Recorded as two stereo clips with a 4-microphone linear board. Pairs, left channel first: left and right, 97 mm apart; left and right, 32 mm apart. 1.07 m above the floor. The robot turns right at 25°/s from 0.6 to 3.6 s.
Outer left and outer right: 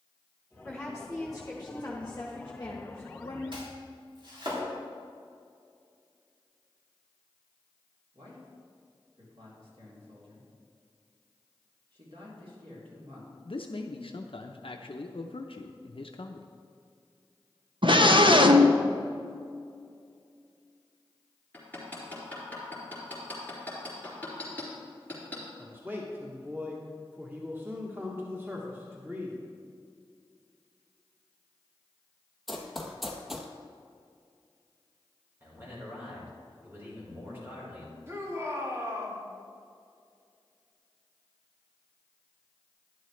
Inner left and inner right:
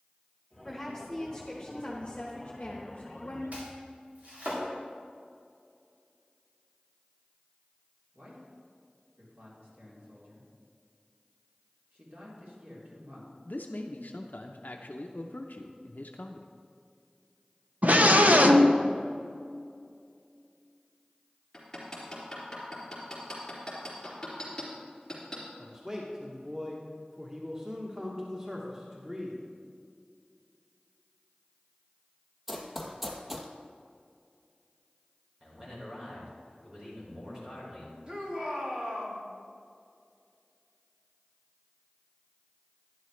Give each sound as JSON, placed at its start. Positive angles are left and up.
{"t": 0.7, "sound": "a woman speaking", "azimuth_deg": -10, "distance_m": 1.2}
{"t": 3.5, "sound": "chopping", "side_deg": -60, "distance_m": 3.5}
{"t": 8.1, "sound": "a man speaking", "side_deg": -70, "distance_m": 3.5}
{"t": 13.4, "sound": "a man speaking", "side_deg": 70, "distance_m": 0.6}
{"t": 17.8, "sound": "a scream", "side_deg": -60, "distance_m": 0.9}
{"t": 21.5, "sound": "hammering", "side_deg": 15, "distance_m": 3.5}
{"t": 25.6, "sound": "a man speaking", "side_deg": -20, "distance_m": 1.3}
{"t": 32.5, "sound": "running footsteps", "side_deg": 0, "distance_m": 1.4}
{"t": 35.4, "sound": "a man speaking", "side_deg": -20, "distance_m": 4.5}
{"t": 38.1, "sound": "a shout", "side_deg": -30, "distance_m": 2.0}